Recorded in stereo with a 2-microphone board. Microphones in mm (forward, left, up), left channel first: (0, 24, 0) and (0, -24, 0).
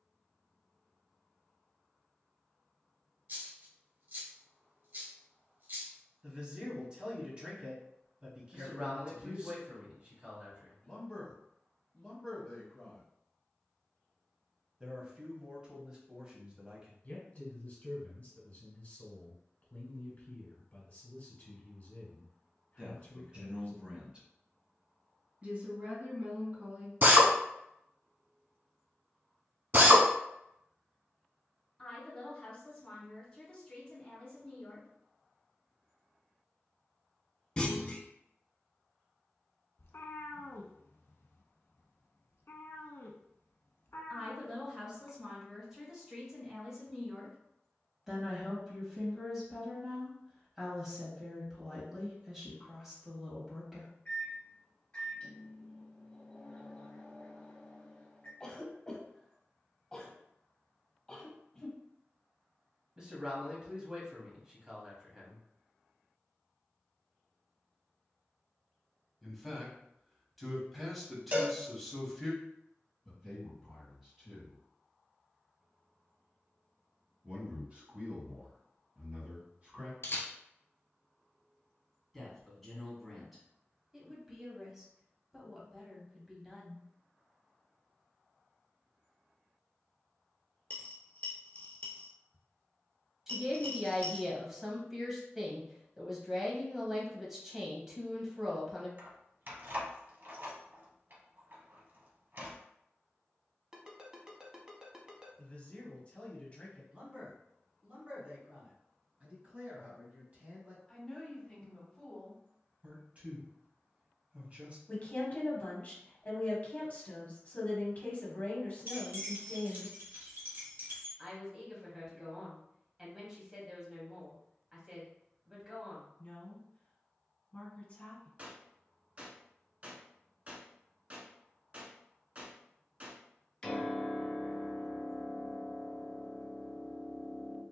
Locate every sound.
3.3 s a dropped coin: 50° right (ahead or behind), 1.7 m
6.2 s a man speaking: 25° right (ahead or behind), 1.1 m
8.5 s a man speaking: 30° right (ahead or behind), 1.5 m
10.8 s a man speaking: 5° left (ahead or behind), 1.2 m
14.8 s a man speaking: 20° right (ahead or behind), 1.1 m
17.0 s a man speaking: 35° left (ahead or behind), 1.4 m
22.8 s a man speaking: 25° right (ahead or behind), 1.2 m
25.4 s a woman speaking: 40° right (ahead or behind), 2.0 m
27.0 s a drill: 45° right (ahead or behind), 0.7 m
31.8 s a woman speaking: 5° left (ahead or behind), 1.8 m
37.6 s a clunk: 25° left (ahead or behind), 0.9 m
39.8 s a cat meowing: 70° left (ahead or behind), 0.6 m
44.1 s a woman speaking: 20° right (ahead or behind), 1.5 m
48.1 s a woman speaking: 10° right (ahead or behind), 1.6 m
54.0 s a microwave: 25° left (ahead or behind), 1.0 m
58.4 s a cough: 15° left (ahead or behind), 1.0 m
63.0 s a man speaking: 20° right (ahead or behind), 1.1 m
69.2 s a man speaking: centre (ahead or behind), 1.2 m
71.3 s a cowbell: 40° right (ahead or behind), 0.8 m
73.0 s a man speaking: 10° right (ahead or behind), 1.8 m
77.2 s a man speaking: 35° right (ahead or behind), 1.6 m
80.0 s a camera shutter: 65° left (ahead or behind), 0.8 m
82.1 s a man speaking: centre (ahead or behind), 1.8 m
83.9 s a woman speaking: 10° right (ahead or behind), 1.2 m
90.7 s a dropped coin: 35° left (ahead or behind), 1.1 m
93.3 s a woman speaking: 10° right (ahead or behind), 1.0 m
99.0 s keys jangling: 50° right (ahead or behind), 0.9 m
103.7 s a ringtone: 20° right (ahead or behind), 0.7 m
105.4 s a man speaking: 30° left (ahead or behind), 1.2 m
106.9 s a man speaking: 35° right (ahead or behind), 1.6 m
109.2 s a man speaking: 35° right (ahead or behind), 1.5 m
110.9 s a woman speaking: 10° left (ahead or behind), 1.8 m
112.8 s a man speaking: 30° right (ahead or behind), 1.1 m
114.9 s a woman speaking: 35° left (ahead or behind), 1.2 m
118.9 s keys jangling: 50° right (ahead or behind), 1.5 m
121.2 s a woman speaking: 15° right (ahead or behind), 1.3 m
126.2 s a woman speaking: 30° left (ahead or behind), 1.8 m
128.4 s a gunshot: 35° right (ahead or behind), 0.7 m
133.6 s a piano: 15° left (ahead or behind), 1.1 m